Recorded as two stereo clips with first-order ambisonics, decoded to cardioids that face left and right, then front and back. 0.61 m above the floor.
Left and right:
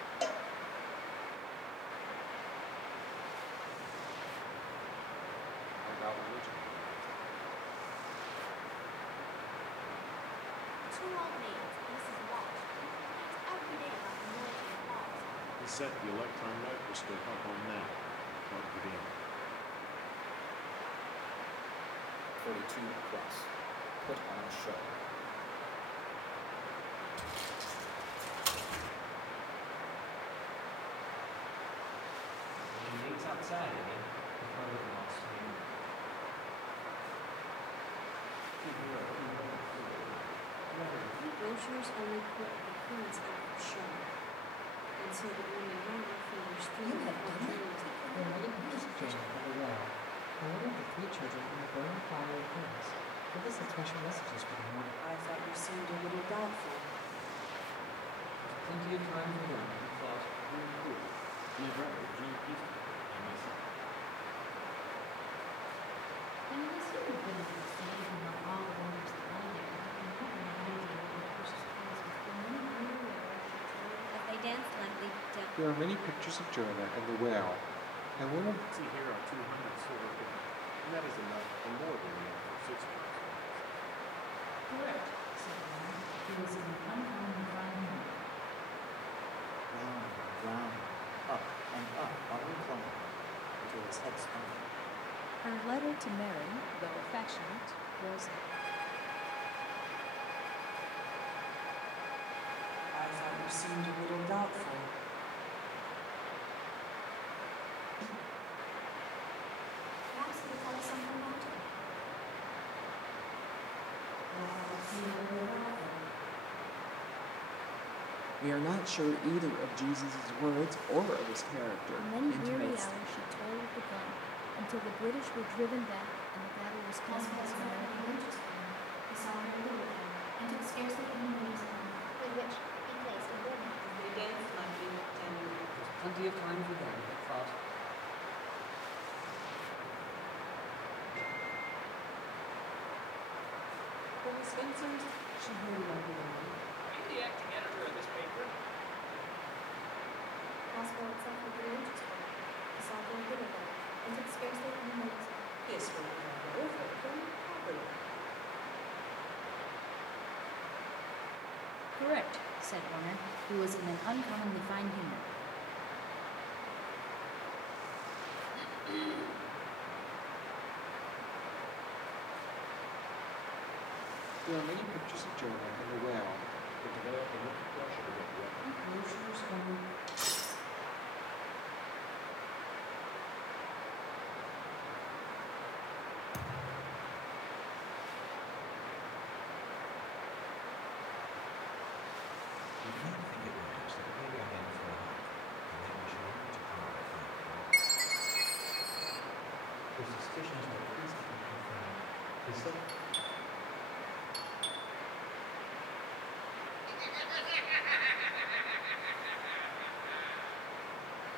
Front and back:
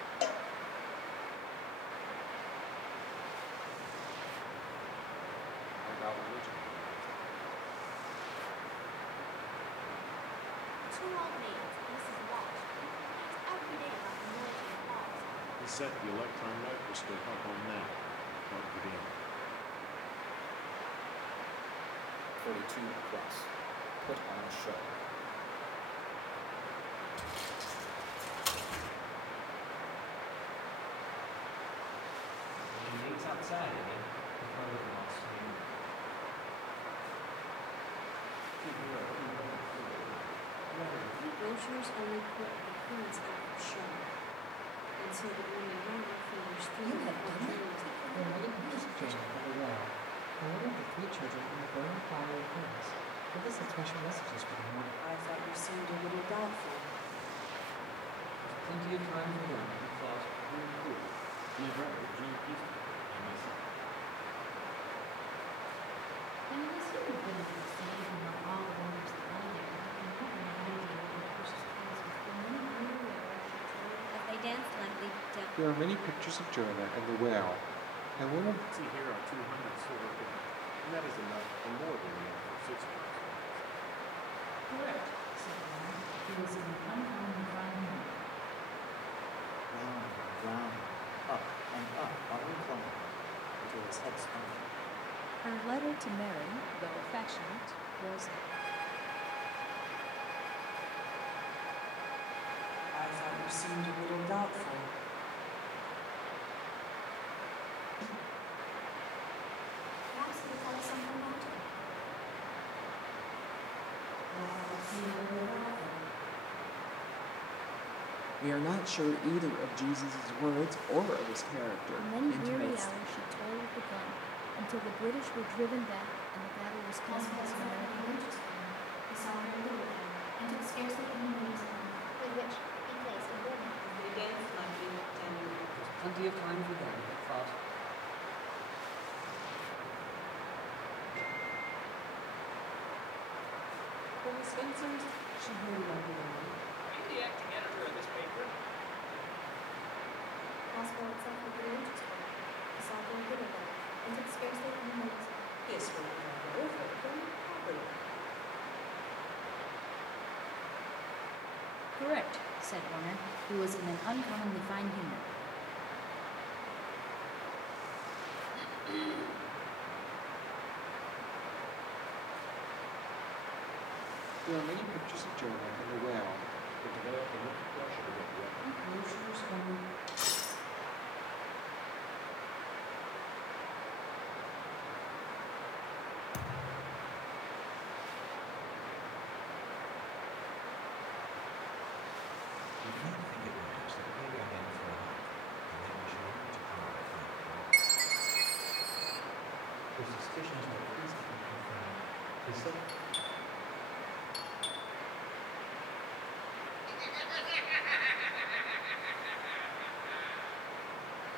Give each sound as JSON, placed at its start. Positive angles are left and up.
{"t": 0.2, "sound": "a cowbell", "azimuth_deg": -10, "distance_m": 0.7}
{"t": 5.8, "sound": "a man speaking", "azimuth_deg": -60, "distance_m": 1.1}
{"t": 10.8, "sound": "a woman speaking", "azimuth_deg": -175, "distance_m": 1.7}
{"t": 15.6, "sound": "a man speaking", "azimuth_deg": 15, "distance_m": 0.8}
{"t": 22.4, "sound": "a man speaking", "azimuth_deg": -155, "distance_m": 1.6}
{"t": 27.2, "sound": "sawing", "azimuth_deg": -85, "distance_m": 2.0}
{"t": 32.7, "sound": "a man speaking", "azimuth_deg": -45, "distance_m": 7.0}
{"t": 38.6, "sound": "a man speaking", "azimuth_deg": -95, "distance_m": 5.5}
{"t": 41.2, "sound": "a woman speaking", "azimuth_deg": -30, "distance_m": 1.6}
{"t": 46.8, "sound": "a woman speaking", "azimuth_deg": 155, "distance_m": 3.0}
{"t": 48.1, "sound": "a man speaking", "azimuth_deg": 145, "distance_m": 4.0}
{"t": 55.0, "sound": "a woman speaking", "azimuth_deg": -30, "distance_m": 1.4}
{"t": 58.4, "sound": "a man speaking", "azimuth_deg": -135, "distance_m": 6.5}
{"t": 60.5, "sound": "a man speaking", "azimuth_deg": -160, "distance_m": 6.5}
{"t": 66.5, "sound": "a woman speaking", "azimuth_deg": 160, "distance_m": 4.0}
{"t": 72.3, "sound": "a woman speaking", "azimuth_deg": -165, "distance_m": 3.5}
{"t": 74.1, "sound": "a woman speaking", "azimuth_deg": -105, "distance_m": 0.9}
{"t": 75.6, "sound": "a man speaking", "azimuth_deg": -160, "distance_m": 0.8}
{"t": 78.7, "sound": "a man speaking", "azimuth_deg": -120, "distance_m": 1.0}
{"t": 84.7, "sound": "a woman speaking", "azimuth_deg": -135, "distance_m": 6.0}
{"t": 89.7, "sound": "a man speaking", "azimuth_deg": -40, "distance_m": 1.5}
{"t": 95.4, "sound": "a woman speaking", "azimuth_deg": 110, "distance_m": 0.5}
{"t": 98.5, "sound": "a violin", "azimuth_deg": -120, "distance_m": 4.0}
{"t": 102.9, "sound": "a woman speaking", "azimuth_deg": -65, "distance_m": 3.5}
{"t": 108.0, "sound": "a snare drum", "azimuth_deg": -95, "distance_m": 2.0}
{"t": 110.1, "sound": "a woman speaking", "azimuth_deg": -40, "distance_m": 6.0}
{"t": 114.3, "sound": "a woman speaking", "azimuth_deg": -115, "distance_m": 8.0}
{"t": 118.4, "sound": "a woman speaking", "azimuth_deg": -65, "distance_m": 0.6}
{"t": 122.0, "sound": "a woman speaking", "azimuth_deg": -150, "distance_m": 0.5}
{"t": 127.1, "sound": "a woman speaking", "azimuth_deg": -65, "distance_m": 8.5}
{"t": 132.2, "sound": "a woman speaking", "azimuth_deg": -80, "distance_m": 2.5}
{"t": 133.8, "sound": "a woman speaking", "azimuth_deg": -55, "distance_m": 6.5}
{"t": 135.7, "sound": "a man speaking", "azimuth_deg": -150, "distance_m": 3.5}
{"t": 141.1, "sound": "a microwave", "azimuth_deg": -155, "distance_m": 1.7}
{"t": 144.2, "sound": "a woman speaking", "azimuth_deg": -125, "distance_m": 4.0}
{"t": 146.9, "sound": "a man speaking", "azimuth_deg": -40, "distance_m": 2.5}
{"t": 150.7, "sound": "a woman speaking", "azimuth_deg": -35, "distance_m": 3.0}
{"t": 155.7, "sound": "a woman speaking", "azimuth_deg": -40, "distance_m": 2.0}
{"t": 162.0, "sound": "a woman speaking", "azimuth_deg": -95, "distance_m": 1.0}
{"t": 168.5, "sound": "throat clearing", "azimuth_deg": -120, "distance_m": 3.0}
{"t": 174.5, "sound": "a man speaking", "azimuth_deg": -150, "distance_m": 1.5}
{"t": 176.8, "sound": "a man speaking", "azimuth_deg": 155, "distance_m": 1.7}
{"t": 178.6, "sound": "a woman speaking", "azimuth_deg": -145, "distance_m": 9.5}
{"t": 180.1, "sound": "a dropped coin", "azimuth_deg": -20, "distance_m": 1.3}
{"t": 186.3, "sound": "a thud", "azimuth_deg": -15, "distance_m": 1.7}
{"t": 192.8, "sound": "a man speaking", "azimuth_deg": 160, "distance_m": 4.0}
{"t": 197.7, "sound": "a chime", "azimuth_deg": -160, "distance_m": 1.0}
{"t": 200.0, "sound": "a man speaking", "azimuth_deg": 170, "distance_m": 6.0}
{"t": 202.9, "sound": "a doorbell", "azimuth_deg": -70, "distance_m": 3.5}
{"t": 206.9, "sound": "laughter", "azimuth_deg": -105, "distance_m": 3.0}